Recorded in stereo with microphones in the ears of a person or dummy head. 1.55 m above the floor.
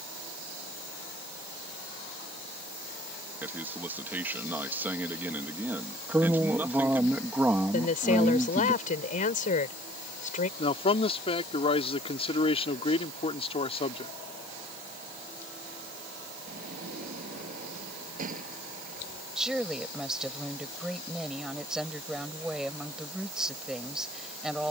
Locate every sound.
3.4 s a man speaking: 10° right (ahead or behind)
6.1 s a man speaking: 10° right (ahead or behind)
7.7 s a woman speaking: 45° left (ahead or behind)
10.6 s a man speaking: 35° left (ahead or behind)
16.5 s a sliding door: 45° right (ahead or behind)
19.4 s a woman speaking: centre (ahead or behind)